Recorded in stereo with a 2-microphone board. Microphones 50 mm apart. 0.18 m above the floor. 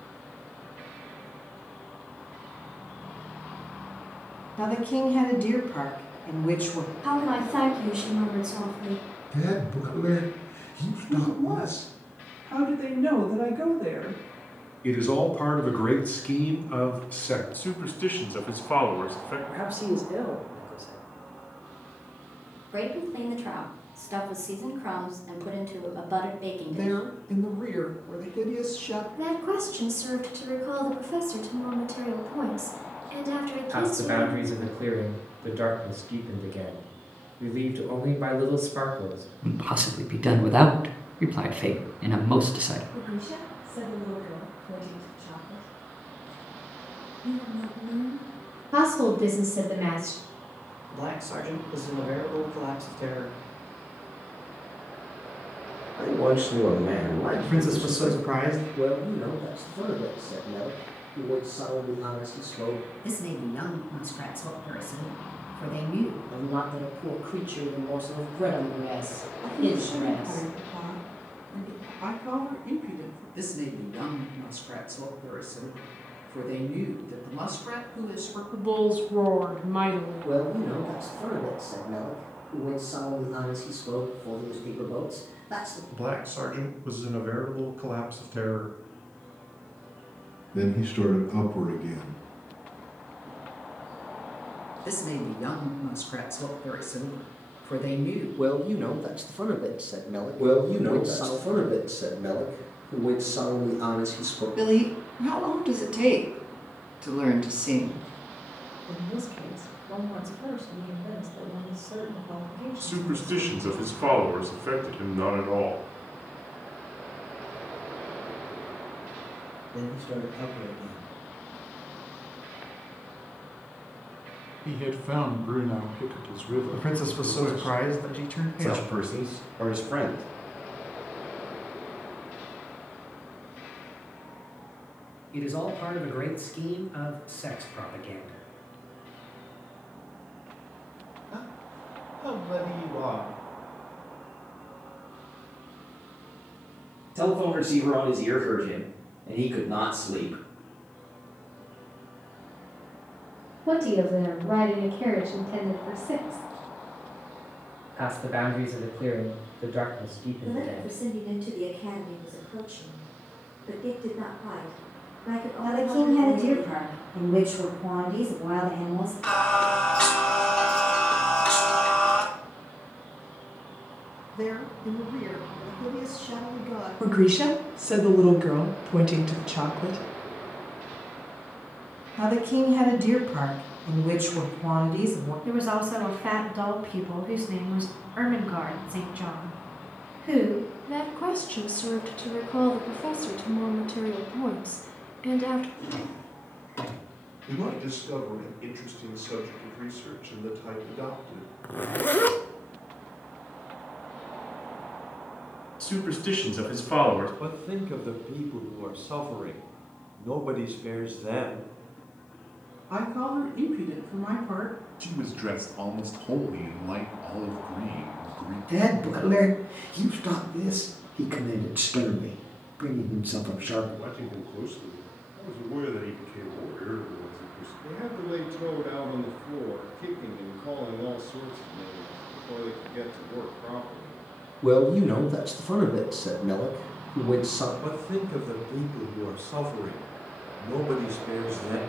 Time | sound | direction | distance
4.6 | a woman speaking | 30° left (ahead or behind) | 1.7 m
7.0 | a woman speaking | 10° right (ahead or behind) | 1.4 m
9.3 | a man speaking | 55° left (ahead or behind) | 2.5 m
11.1 | a woman speaking | 60° right (ahead or behind) | 5 m
14.8 | a man speaking | 30° left (ahead or behind) | 1.6 m
17.5 | a man speaking | 40° left (ahead or behind) | 1.2 m
19.5 | a man speaking | 40° right (ahead or behind) | 2.5 m
22.7 | a woman speaking | 65° right (ahead or behind) | 3 m
26.7 | a woman speaking | 15° left (ahead or behind) | 1.1 m
29.2 | a woman speaking | 55° right (ahead or behind) | 3 m
33.7 | a man speaking | 60° right (ahead or behind) | 2.5 m
39.4 | a man speaking | 25° right (ahead or behind) | 1.0 m
42.9 | a woman speaking | 70° right (ahead or behind) | 4 m
47.2 | a woman speaking | 55° right (ahead or behind) | 3 m
48.7 | a woman speaking | 60° right (ahead or behind) | 3.5 m
50.9 | a man speaking | 70° right (ahead or behind) | 3.5 m
56.0 | a man speaking | 55° right (ahead or behind) | 3.5 m
57.4 | a man speaking | 10° right (ahead or behind) | 1.4 m
58.8 | a man speaking | 35° right (ahead or behind) | 3.5 m
63.0 | a woman speaking | 40° left (ahead or behind) | 2 m
66.3 | a woman speaking | 45° right (ahead or behind) | 4.5 m
69.4 | a woman speaking | 55° right (ahead or behind) | 5 m
72.0 | a woman speaking | 35° right (ahead or behind) | 3 m
73.3 | a woman speaking | 45° right (ahead or behind) | 4.5 m
78.5 | a woman speaking | 30° right (ahead or behind) | 1.4 m
80.2 | a man speaking | 60° right (ahead or behind) | 3.5 m
85.9 | a man speaking | 45° right (ahead or behind) | 2 m
90.5 | a man speaking | 25° left (ahead or behind) | 1.7 m
94.8 | a woman speaking | 55° left (ahead or behind) | 2.0 m
98.4 | a man speaking | 25° right (ahead or behind) | 1.2 m
100.4 | a man speaking | 65° right (ahead or behind) | 3.5 m
104.6 | a woman speaking | 20° right (ahead or behind) | 1.7 m
108.9 | a woman speaking | 65° right (ahead or behind) | 3.5 m
112.8 | a man speaking | 55° right (ahead or behind) | 2 m
119.7 | a man speaking | 65° right (ahead or behind) | 3.5 m
124.7 | a man speaking | 25° right (ahead or behind) | 1.2 m
126.7 | a man speaking | 30° left (ahead or behind) | 1.1 m
128.6 | a man speaking | 30° right (ahead or behind) | 2.5 m
135.3 | a man speaking | 35° left (ahead or behind) | 2 m
141.3 | a man speaking | 55° right (ahead or behind) | 4.5 m
147.2 | a man speaking | 45° right (ahead or behind) | 4 m
153.7 | a woman speaking | 60° right (ahead or behind) | 4 m
158.0 | a man speaking | 55° right (ahead or behind) | 3 m
160.4 | a woman speaking | 30° right (ahead or behind) | 2.5 m
165.6 | a woman speaking | 45° right (ahead or behind) | 4 m
169.2 | singing | 20° left (ahead or behind) | 2 m
174.3 | a woman speaking | 15° right (ahead or behind) | 1.2 m
177.0 | a woman speaking | 10° right (ahead or behind) | 1.1 m
182.2 | a woman speaking | 45° right (ahead or behind) | 2.5 m
185.4 | a woman speaking | 30° right (ahead or behind) | 1.7 m
190.9 | a woman speaking | 30° left (ahead or behind) | 1.3 m
195.8 | a drawer | 50° left (ahead or behind) | 1.4 m
197.5 | a man speaking | 50° right (ahead or behind) | 4 m
201.6 | a zipper | 40° left (ahead or behind) | 0.5 m
205.8 | a man speaking | 25° left (ahead or behind) | 2.5 m
207.4 | a man speaking | 30° right (ahead or behind) | 1.2 m
212.9 | a woman speaking | 50° right (ahead or behind) | 2 m
215.0 | a man speaking | 35° right (ahead or behind) | 1.6 m
218.7 | a man speaking | 40° right (ahead or behind) | 2.0 m
224.0 | a man speaking | 50° right (ahead or behind) | 3 m
227.8 | a man speaking | 55° right (ahead or behind) | 3 m
234.6 | a man speaking | centre (ahead or behind) | 1.3 m
237.8 | a man speaking | 55° right (ahead or behind) | 2.0 m